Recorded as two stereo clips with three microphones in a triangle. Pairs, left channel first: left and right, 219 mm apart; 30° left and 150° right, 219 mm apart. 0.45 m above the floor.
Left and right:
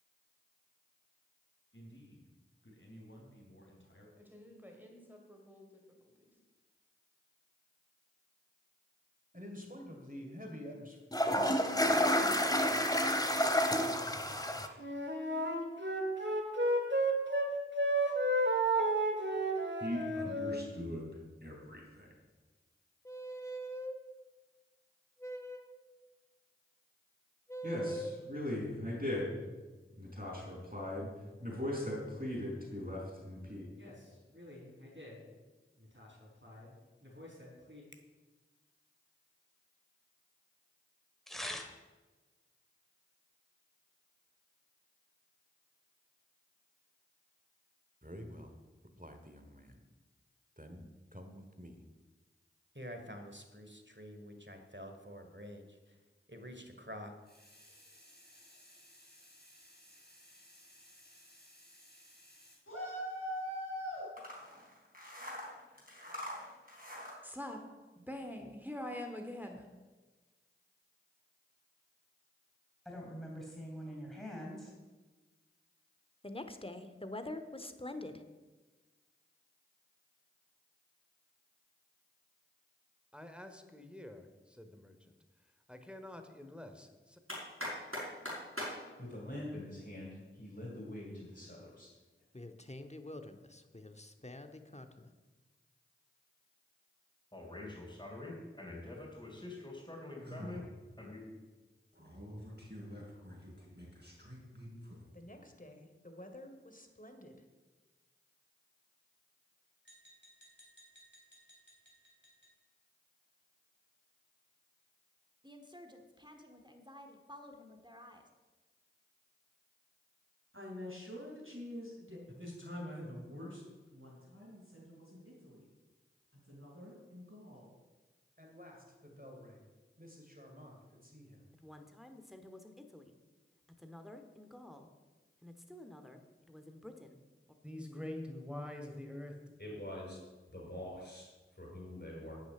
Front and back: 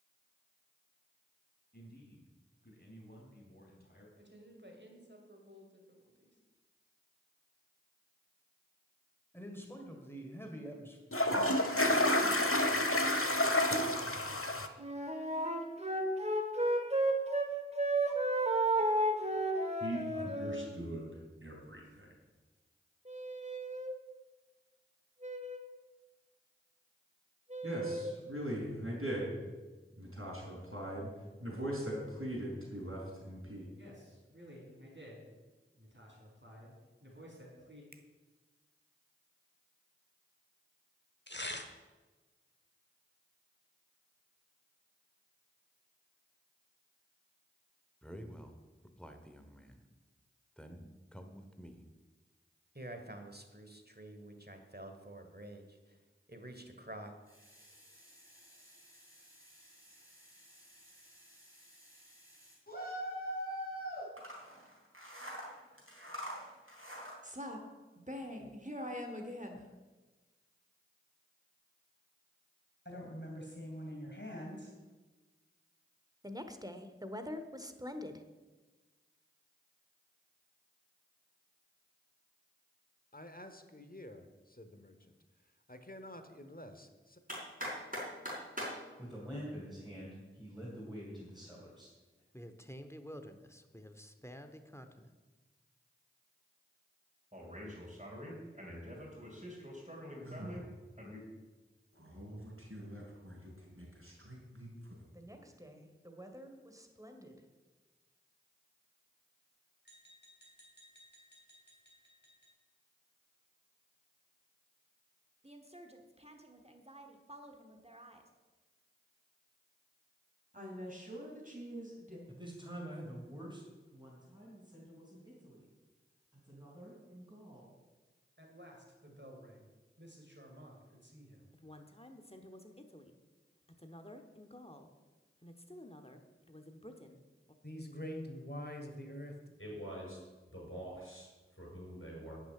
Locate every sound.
1.7 s a man speaking: 70° left, 4 m
4.2 s a woman speaking: 170° right, 2.5 m
9.3 s a man speaking: 50° right, 2 m
11.1 s a toilet flushing: 20° left, 0.9 m
14.8 s a flute: 95° right, 1.6 m
19.8 s a man speaking: 130° right, 3.5 m
23.1 s a squeak: 165° left, 0.9 m
27.6 s a man speaking: 140° right, 5 m
33.8 s a man speaking: 120° right, 5.5 m
37.9 s a finger snap: 110° right, 1.0 m
41.3 s tearing paper: straight ahead, 1.1 m
48.0 s a man speaking: 55° right, 1.4 m
52.8 s a man speaking: 115° right, 1.6 m
57.2 s a running tap: 50° left, 6.5 m
62.7 s a shout: 75° left, 3 m
64.2 s a zipper: 140° right, 4 m
67.2 s a woman speaking: 165° right, 1.2 m
72.8 s a woman speaking: straight ahead, 3 m
76.2 s a woman speaking: 145° left, 0.9 m
83.1 s a man speaking: 5° right, 1.1 m
87.3 s a clap: 100° right, 5.5 m
89.0 s a man speaking: 120° left, 3 m
92.3 s a man speaking: 95° left, 0.9 m
97.3 s a man speaking: 155° left, 3 m
100.2 s a man speaking: 130° right, 5 m
105.1 s a woman speaking: 135° left, 1.7 m
109.8 s tapping: 65° left, 3.5 m
115.4 s a woman speaking: 135° right, 1.4 m
120.5 s a woman speaking: 100° right, 3.5 m
122.3 s a man speaking: 85° right, 2.5 m
123.8 s a woman speaking: 80° right, 3.5 m
128.4 s a man speaking: 130° right, 2.5 m
131.5 s a woman speaking: straight ahead, 1.1 m
137.6 s a man speaking: 5° right, 1.9 m
139.6 s a man speaking: 50° left, 6 m